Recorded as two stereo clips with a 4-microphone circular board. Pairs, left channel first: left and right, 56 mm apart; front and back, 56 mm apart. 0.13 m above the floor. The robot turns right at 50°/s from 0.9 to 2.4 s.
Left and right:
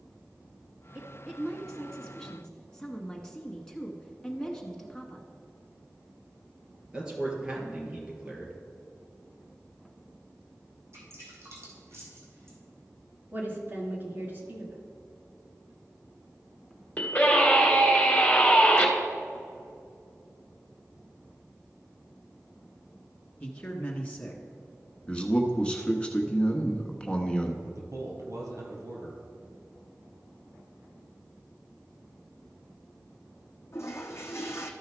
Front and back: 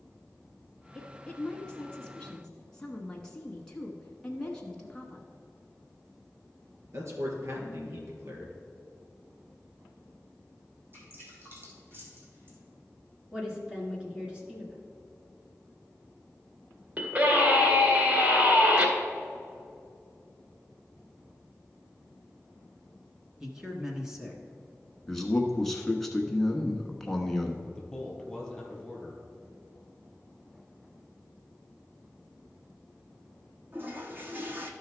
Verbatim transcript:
It, it might excite suspicions. Someone might see me too, and mention it to Papa. That's worth patenting, he declared. What is it then we can hear to speak about? He cured many sick. His look was fixed again upon the un- The bolt was out of order.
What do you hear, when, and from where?
0.9 s a woman speaking: 30° right, 1.1 m; by 5.3 s 40° left, 1.1 m
6.9 s a man speaking: 165° right, 2.5 m
10.9 s dripping: 130° right, 3 m
13.3 s a woman speaking: 115° right, 2.0 m
17.0 s a scream: 135° left, 2 m
23.4 s a man speaking: 115° left, 1.3 m
25.1 s a man speaking: 70° left, 1.1 m
27.6 s a man speaking: 85° right, 2.5 m
33.7 s a toilet flushing: 130° left, 1.0 m